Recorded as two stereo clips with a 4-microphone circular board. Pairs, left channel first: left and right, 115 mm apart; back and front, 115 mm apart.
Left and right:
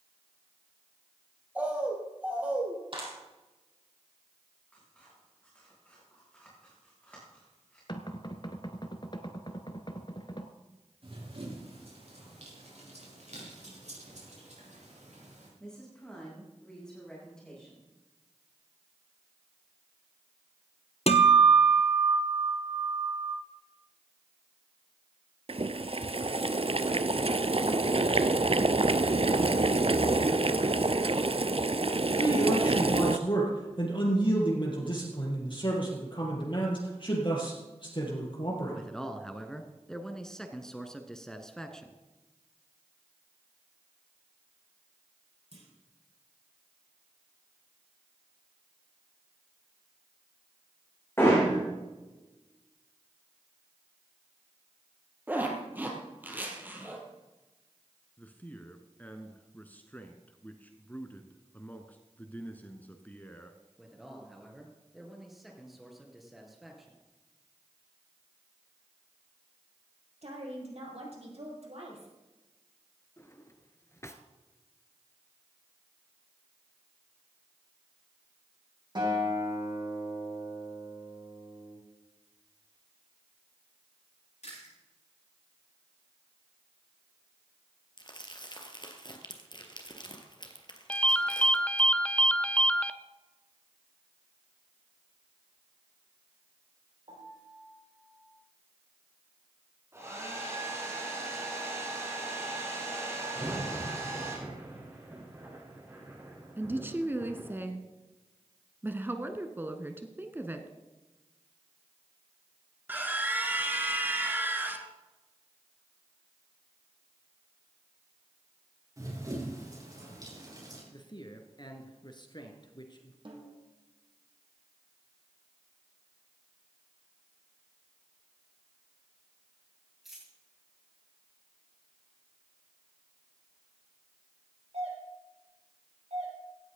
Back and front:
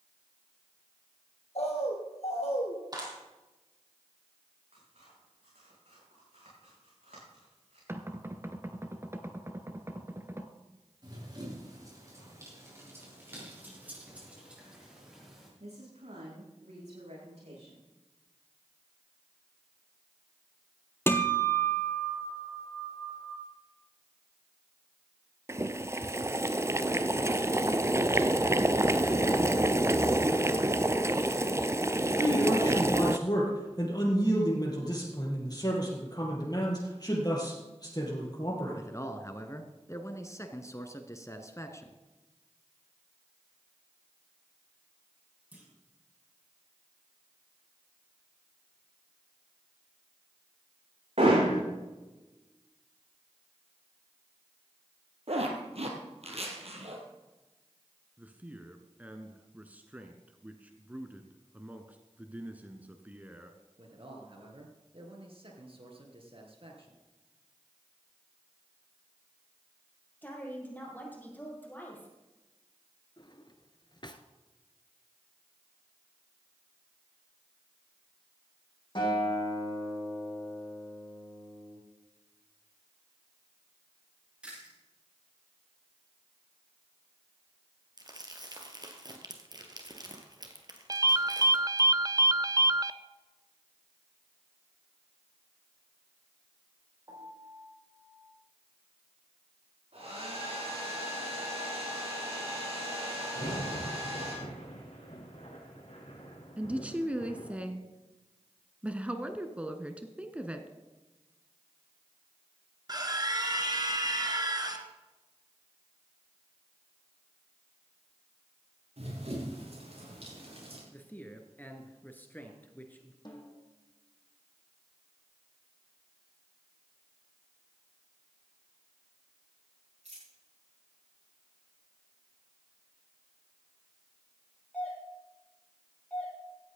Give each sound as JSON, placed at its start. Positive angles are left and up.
{"t": 1.6, "sound": "a bird", "azimuth_deg": -165, "distance_m": 3.0}
{"t": 2.9, "sound": "a clap", "azimuth_deg": -55, "distance_m": 3.5}
{"t": 4.7, "sound": "scissors", "azimuth_deg": 15, "distance_m": 7.5}
{"t": 7.9, "sound": "knocking", "azimuth_deg": 60, "distance_m": 1.0}
{"t": 11.0, "sound": "running footsteps", "azimuth_deg": -55, "distance_m": 7.0}
{"t": 15.6, "sound": "a woman speaking", "azimuth_deg": 5, "distance_m": 7.0}
{"t": 21.1, "sound": "a guitar", "azimuth_deg": 110, "distance_m": 1.1}
{"t": 25.5, "sound": "boiling", "azimuth_deg": -65, "distance_m": 0.6}
{"t": 32.2, "sound": "a man speaking", "azimuth_deg": 130, "distance_m": 3.5}
{"t": 38.7, "sound": "a man speaking", "azimuth_deg": 170, "distance_m": 1.2}
{"t": 45.5, "sound": "a clunk", "azimuth_deg": -75, "distance_m": 4.5}
{"t": 51.2, "sound": "hammering", "azimuth_deg": 20, "distance_m": 7.5}
{"t": 55.3, "sound": "a zipper", "azimuth_deg": -15, "distance_m": 2.5}
{"t": 58.2, "sound": "a man speaking", "azimuth_deg": 45, "distance_m": 1.1}
{"t": 63.8, "sound": "a man speaking", "azimuth_deg": 0, "distance_m": 3.0}
{"t": 70.2, "sound": "a woman speaking", "azimuth_deg": -105, "distance_m": 4.0}
{"t": 73.2, "sound": "a drawer", "azimuth_deg": 150, "distance_m": 1.0}
{"t": 79.0, "sound": "a guitar", "azimuth_deg": -140, "distance_m": 5.5}
{"t": 84.4, "sound": "chewing", "azimuth_deg": 80, "distance_m": 8.0}
{"t": 88.0, "sound": "crumpling", "azimuth_deg": 50, "distance_m": 1.8}
{"t": 90.9, "sound": "a ringtone", "azimuth_deg": 20, "distance_m": 0.5}
{"t": 97.1, "sound": "a piano", "azimuth_deg": -60, "distance_m": 4.5}
{"t": 99.9, "sound": "a hair dryer", "azimuth_deg": -25, "distance_m": 6.5}
{"t": 103.3, "sound": "a crack", "azimuth_deg": -160, "distance_m": 4.5}
{"t": 106.6, "sound": "a woman speaking", "azimuth_deg": -60, "distance_m": 1.1}
{"t": 112.9, "sound": "a scream", "azimuth_deg": -25, "distance_m": 1.6}
{"t": 119.0, "sound": "running footsteps", "azimuth_deg": -30, "distance_m": 6.5}
{"t": 120.9, "sound": "a man speaking", "azimuth_deg": 115, "distance_m": 1.6}
{"t": 123.2, "sound": "a snare drum", "azimuth_deg": -130, "distance_m": 3.0}
{"t": 130.0, "sound": "a dropped coin", "azimuth_deg": 0, "distance_m": 7.0}
{"t": 134.7, "sound": "a doorbell", "azimuth_deg": -105, "distance_m": 7.5}